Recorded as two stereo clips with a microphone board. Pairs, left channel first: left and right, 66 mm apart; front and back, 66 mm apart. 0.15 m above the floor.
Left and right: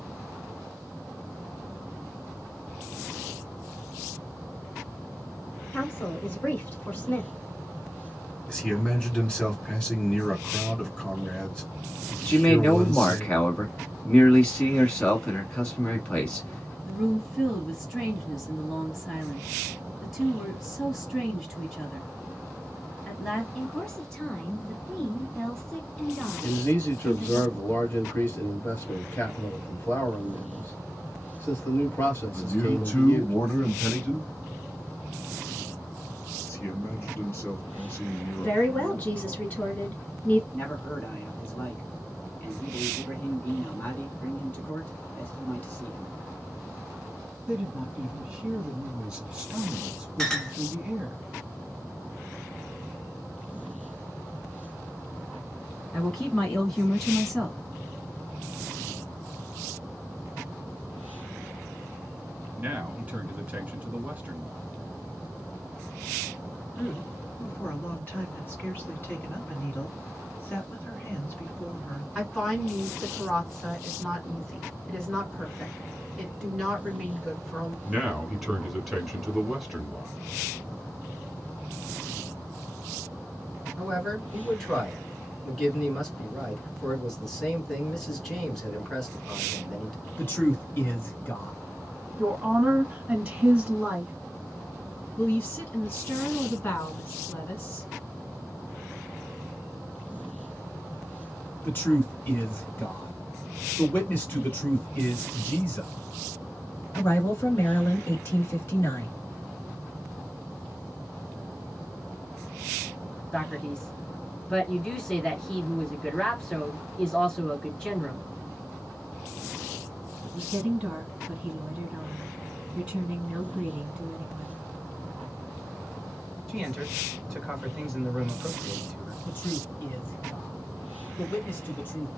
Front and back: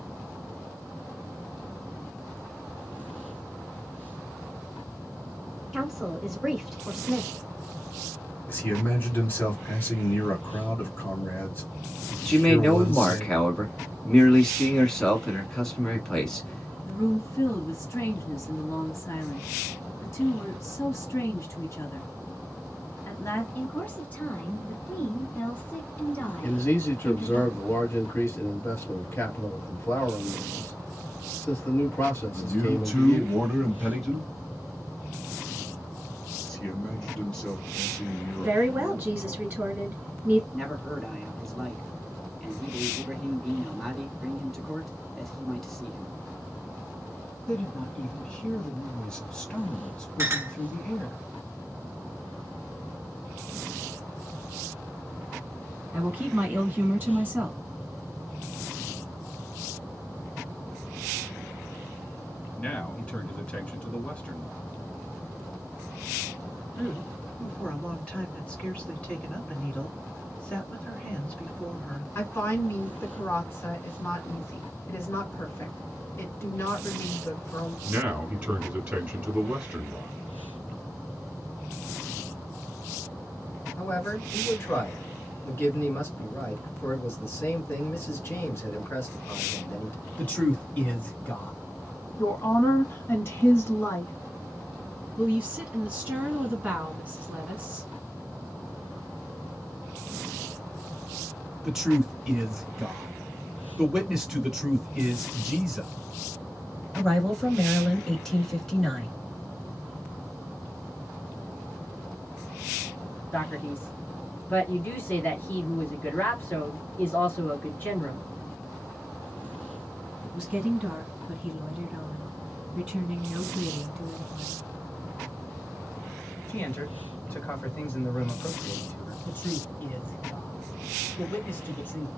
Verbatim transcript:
Council is briefed for Smith. As he imagined himself passing near a crowd of comrades. She made no remark, however, merely seating herself in her customary place. The room filled with strangeness in the long silence. The two were so strange to each other. At last, in course of time, the queen fell sick and died. It is easy to observe a large increase in investment in capital and flour removals since the new processes came into use. Warder and Pennington? He imagined himself passing near. Very well, Jesus retorted. Ne Never heard I of his like. And he bade Ibrahim bin al-Mahdi bring him to court, that he might see him. They did not even hear the noise of stones whizzing through the air. I will keep my ill humor to myself. Now he turned his attention to the western wall. Ruth, who for a long time had scarcely taken up a needle, sat with her hands before her. I find me the karatza is not easy. It is not perfect. It do not remain good for a... Now he turned his attention to the western one. However, he would try it. McGivney must be right, for it was the same thing Missus James had impressed upon him many times. The truth is God. Your honor and his life. Will you sit in the stern or the bow, Missus Levis? The truth is God. The witness to the truth is Jesus. Arrival from Maryland, eighteen fifty-nine. Socrates. But you do say that he who is a good rhapsode is also a good general. It was getting dark, but he loitered on, returning no greeting to anyone. She entered, took off her things in the room appropriated to her. The truth is God. The witness to the truth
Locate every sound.
5.7 s a woman speaking: 100° left, 1.3 m
8.5 s a man speaking: 25° left, 2.0 m
12.2 s a man speaking: 60° left, 1.2 m
16.9 s a woman speaking: 5° right, 1.8 m
23.6 s a woman speaking: 20° left, 1.6 m
26.4 s a man speaking: 40° left, 1.6 m
32.3 s a man speaking: 85° left, 1.9 m
36.4 s a man speaking: 65° left, 1.9 m
38.4 s a woman speaking: 130° left, 1.7 m
40.5 s a man speaking: 85° left, 1.4 m
47.5 s a woman speaking: 45° right, 1.5 m
50.2 s a clink: 160° left, 1.1 m
55.9 s a woman speaking: 165° left, 1.5 m
62.6 s a man speaking: 50° right, 1.1 m
66.7 s a woman speaking: 60° left, 2.0 m
72.2 s a woman speaking: 10° left, 1.8 m
77.8 s a man speaking: 175° right, 1.1 m
83.8 s a man speaking: 10° left, 1.8 m
90.2 s a man speaking: 50° left, 2.0 m
92.2 s a woman speaking: 25° right, 1.3 m
95.2 s a woman speaking: 125° left, 1.7 m
101.6 s a man speaking: 105° left, 1.6 m
106.9 s a woman speaking: 80° left, 1.5 m
113.3 s a man speaking: 25° left, 2 m
120.2 s a woman speaking: 115° right, 1.5 m
126.5 s a man speaking: 10° left, 1.7 m
129.2 s a man speaking: 50° left, 1.9 m